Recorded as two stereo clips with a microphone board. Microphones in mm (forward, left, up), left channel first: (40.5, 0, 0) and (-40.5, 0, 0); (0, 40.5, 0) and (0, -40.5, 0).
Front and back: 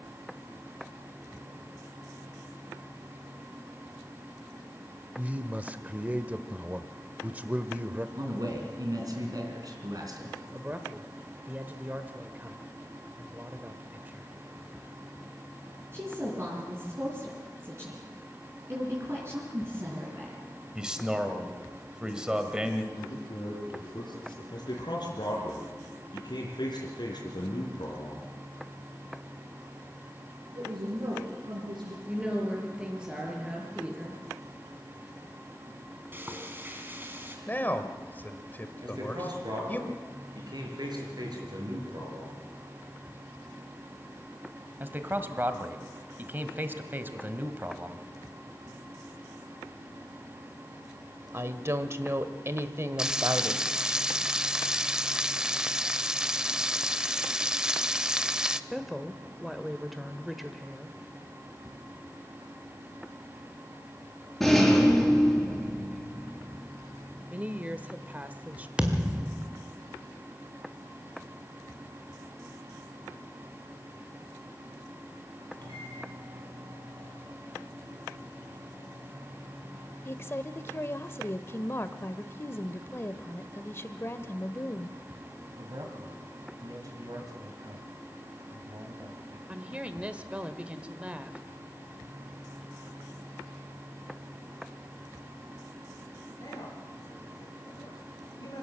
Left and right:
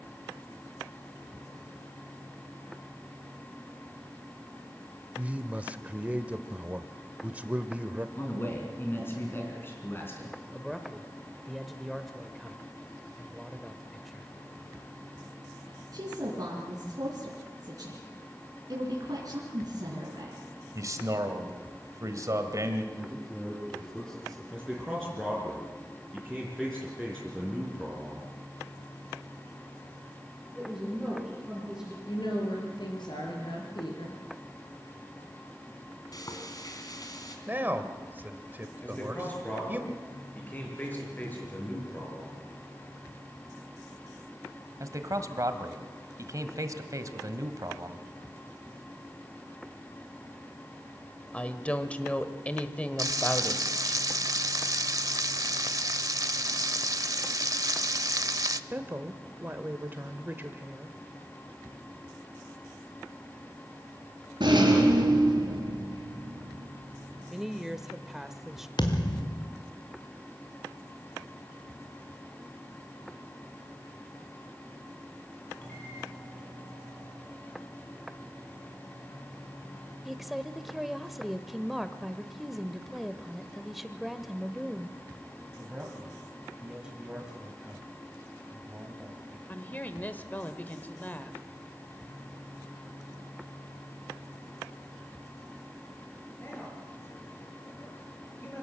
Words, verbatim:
We must create a power which will be rep- On the way, he met some beggars who asked him, Abruptly, the edge of the archway cut off and blotted out the picture. She's so fond of Missus Forster, said Jim. It would be quite shocking to send her away. He snarled, for he saw Banyan. As they crossed Broadway, he came face to face with a new problem. There was a note from which you know where things are around here. Now, said Tip to the horse, you... He came face to face with a new problem. As they crossed Broadway, he came face to face with a new problem. I don't know anything about it. Ethel, lightly returned Richard Hare. Many years have passed since... He excited the curiosity of King Mark by refusing to play upon it till he should grant him a boon. On hearing this, Bella began to laugh.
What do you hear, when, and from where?
5.2 s a man speaking: 135° right, 0.9 m
8.2 s a man speaking: 150° left, 3.5 m
10.5 s a man speaking: straight behind, 1.4 m
15.9 s a woman speaking: 125° right, 4 m
20.8 s a man speaking: 105° right, 2 m
22.9 s a man speaking: 10° left, 7.5 m
24.5 s a man speaking: 5° left, 4 m
30.6 s a woman speaking: 170° left, 8 m
32.0 s a woman speaking: 100° left, 5.5 m
36.1 s frying: 120° left, 2.5 m
37.5 s a man speaking: 45° right, 1.7 m
38.8 s a man speaking: 155° left, 7 m
44.8 s a man speaking: 120° right, 1.5 m
51.3 s a woman speaking: 155° left, 1.2 m
53.0 s frying: 100° right, 0.5 m
58.7 s a woman speaking: 90° right, 0.9 m
64.4 s a rattle: 90° right, 5 m
67.3 s a woman speaking: 165° right, 0.9 m
68.8 s a thud: 105° left, 2 m
75.5 s a microwave: 160° left, 7 m
80.0 s a woman speaking: 5° right, 0.9 m
85.6 s a man speaking: 165° right, 2.5 m
89.5 s a woman speaking: 125° left, 1.0 m
96.4 s a man speaking: 30° left, 5.5 m